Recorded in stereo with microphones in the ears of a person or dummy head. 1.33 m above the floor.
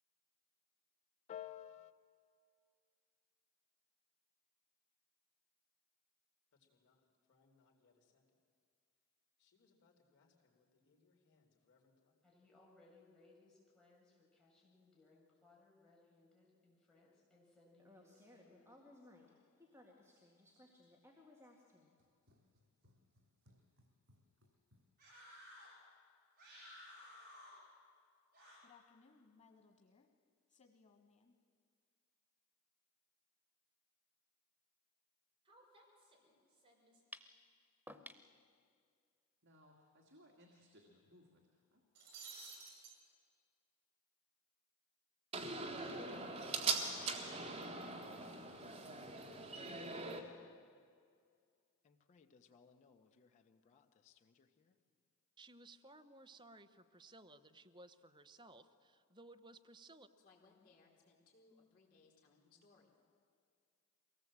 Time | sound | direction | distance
1.3 | a piano | 35° left (ahead or behind) | 0.8 m
6.5 | a man speaking | 75° left (ahead or behind) | 4 m
12.2 | a woman speaking | 5° left (ahead or behind) | 7 m
17.8 | a woman speaking | 10° right (ahead or behind) | 2 m
22.0 | running footsteps | 40° right (ahead or behind) | 2 m
25.0 | a scream | 50° right (ahead or behind) | 7 m
28.6 | a woman speaking | 35° left (ahead or behind) | 1.4 m
35.5 | a woman speaking | 30° right (ahead or behind) | 6 m
37.1 | tapping | 10° right (ahead or behind) | 0.8 m
39.4 | a man speaking | 65° right (ahead or behind) | 2 m
42.0 | breaking glass | 65° right (ahead or behind) | 6 m
45.3 | a door slam | 35° right (ahead or behind) | 1.8 m
51.8 | a man speaking | 40° left (ahead or behind) | 1.6 m
55.4 | a woman speaking | 25° right (ahead or behind) | 1.0 m
60.2 | a woman speaking | 50° left (ahead or behind) | 4.5 m